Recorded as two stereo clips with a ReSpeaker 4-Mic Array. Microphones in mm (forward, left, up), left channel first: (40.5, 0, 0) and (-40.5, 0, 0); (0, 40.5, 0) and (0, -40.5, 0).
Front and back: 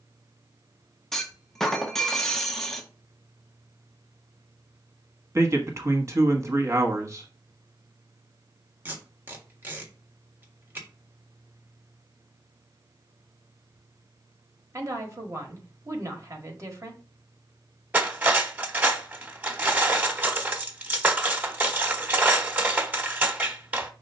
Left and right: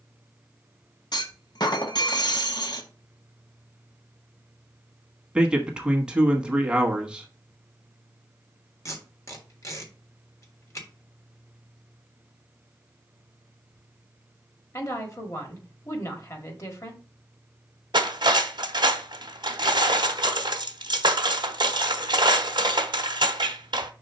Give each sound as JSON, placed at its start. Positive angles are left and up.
{"t": 1.1, "sound": "a clunk", "azimuth_deg": 85, "distance_m": 0.9}
{"t": 5.3, "sound": "a man speaking", "azimuth_deg": -160, "distance_m": 1.1}
{"t": 8.8, "sound": "tape being pulled", "azimuth_deg": 125, "distance_m": 1.6}
{"t": 14.7, "sound": "a woman speaking", "azimuth_deg": 135, "distance_m": 1.7}
{"t": 17.9, "sound": "cutlery clinking", "azimuth_deg": -110, "distance_m": 0.9}